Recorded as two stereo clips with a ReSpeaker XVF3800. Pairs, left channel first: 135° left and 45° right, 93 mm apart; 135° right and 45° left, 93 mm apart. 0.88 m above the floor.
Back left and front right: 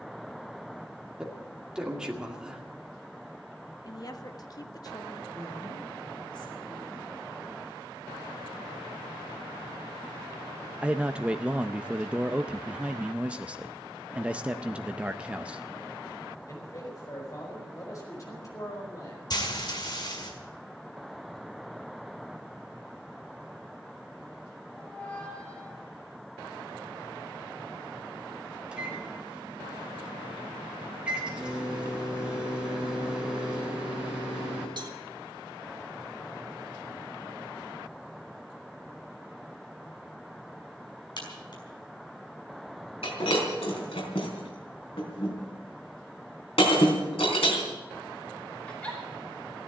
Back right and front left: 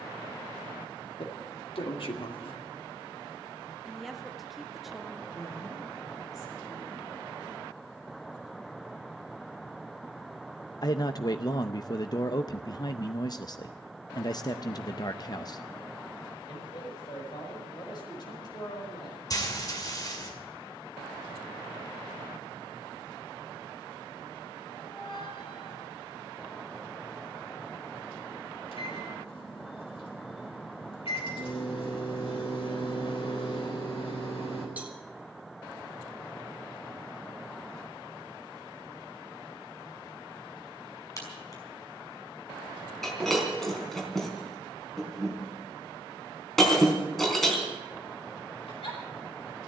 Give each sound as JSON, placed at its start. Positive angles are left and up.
{"t": 1.2, "sound": "a man speaking", "azimuth_deg": -125, "distance_m": 2.0}
{"t": 3.9, "sound": "a woman speaking", "azimuth_deg": 130, "distance_m": 1.1}
{"t": 5.3, "sound": "a woman speaking", "azimuth_deg": 170, "distance_m": 7.0}
{"t": 10.8, "sound": "a man speaking", "azimuth_deg": -115, "distance_m": 0.5}
{"t": 16.5, "sound": "a man speaking", "azimuth_deg": -175, "distance_m": 5.0}
{"t": 19.3, "sound": "frying", "azimuth_deg": 175, "distance_m": 2.5}
{"t": 24.8, "sound": "a squeak", "azimuth_deg": -150, "distance_m": 5.5}
{"t": 28.7, "sound": "a microwave", "azimuth_deg": -125, "distance_m": 3.5}
{"t": 34.8, "sound": "a cowbell", "azimuth_deg": -25, "distance_m": 1.6}
{"t": 41.2, "sound": "a crack", "azimuth_deg": 170, "distance_m": 5.0}
{"t": 43.0, "sound": "breaking glass", "azimuth_deg": 135, "distance_m": 4.0}
{"t": 48.7, "sound": "a giggle", "azimuth_deg": -150, "distance_m": 4.5}